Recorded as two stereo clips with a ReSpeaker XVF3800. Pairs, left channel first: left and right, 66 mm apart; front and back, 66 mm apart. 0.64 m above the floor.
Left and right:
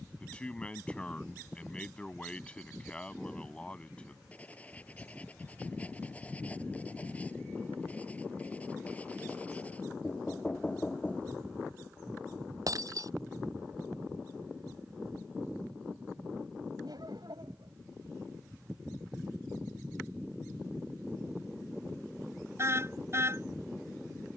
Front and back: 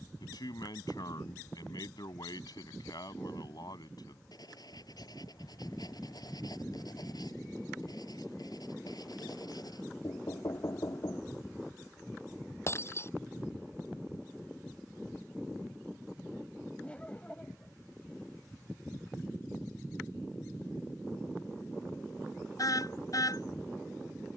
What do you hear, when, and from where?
0.2 s a man speaking: 15° left
4.3 s writing: 20° left
10.0 s knocking: 20° left
12.7 s breaking glass: 55° right
16.8 s laughter: 75° right
22.6 s a car horn: 35° right